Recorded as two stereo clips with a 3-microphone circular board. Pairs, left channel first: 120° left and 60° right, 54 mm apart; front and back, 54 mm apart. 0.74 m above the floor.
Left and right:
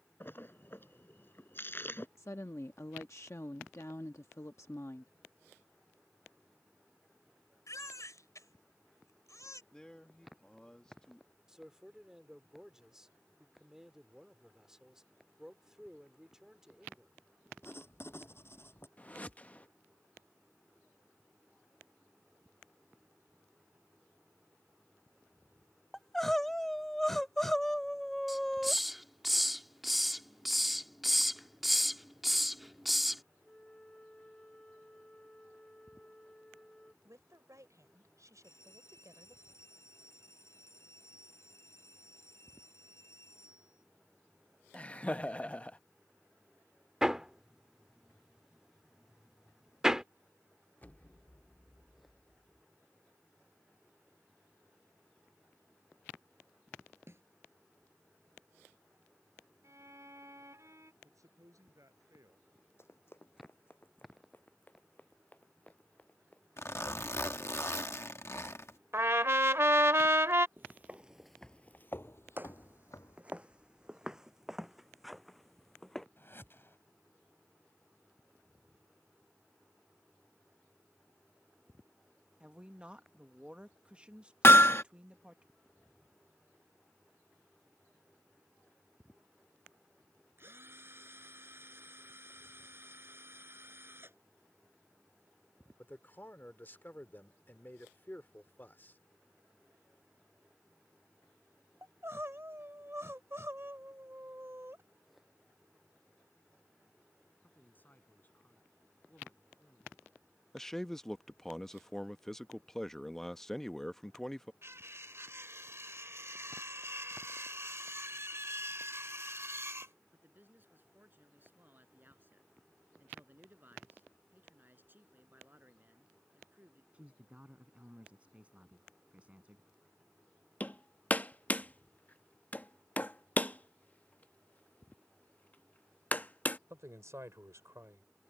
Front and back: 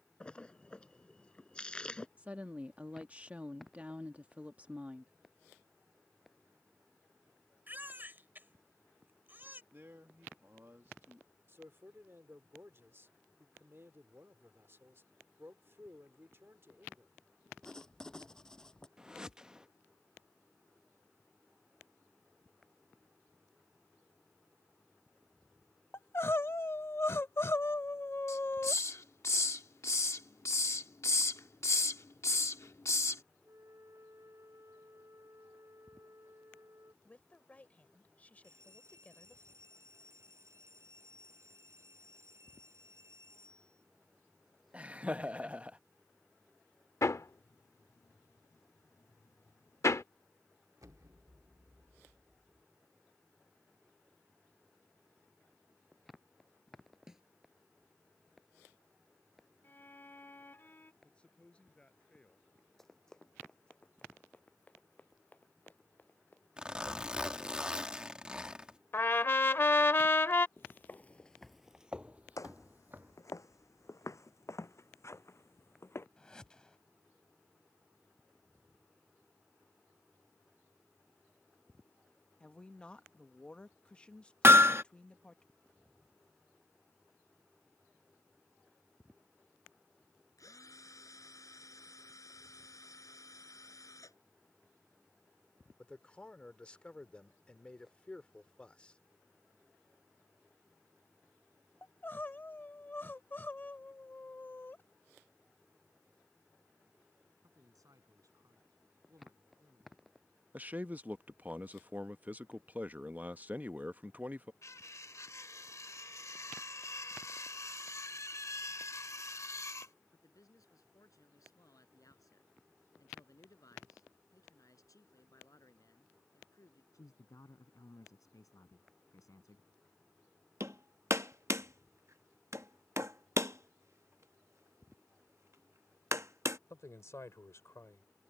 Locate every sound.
0.2 s a splash: 75° left
2.2 s a woman speaking: 120° left
7.7 s a baby crying: 125° left
9.7 s a man speaking: 170° right
11.5 s a man speaking: 135° right
17.6 s writing: 80° left
19.0 s a whoosh: 120° left
25.9 s crying: 40° left
28.3 s a hiss: 30° left
33.4 s a flute: 165° right
37.0 s a woman speaking: 65° right
38.4 s a bell: 150° left
44.7 s laughter: 150° left
47.0 s hammering: 20° left
50.8 s an explosion: straight behind
57.1 s a snare drum: 100° right
59.6 s a violin: 50° right
61.0 s a man speaking: 70° right
62.8 s running footsteps: 85° left; by 66.5 s 60° left
66.6 s a zipper: 110° left
68.9 s a trumpet: 35° right
70.6 s footsteps: 25° right; by 73.2 s 130° left
72.4 s footsteps: 5° right; by 76.1 s 40° left
76.2 s a whoosh: 75° left
82.4 s a woman speaking: 35° right
84.4 s hammering: 150° left
90.4 s a drill: 15° right
95.8 s a man speaking: 70° left
101.8 s crying: 40° right
107.4 s a man speaking: straight behind
110.5 s a man speaking: 160° right
114.6 s cutlery clinking: 25° right
120.1 s a man speaking: 5° right
126.9 s a man speaking: 10° left
130.6 s hammering: 175° left
136.7 s a man speaking: 30° right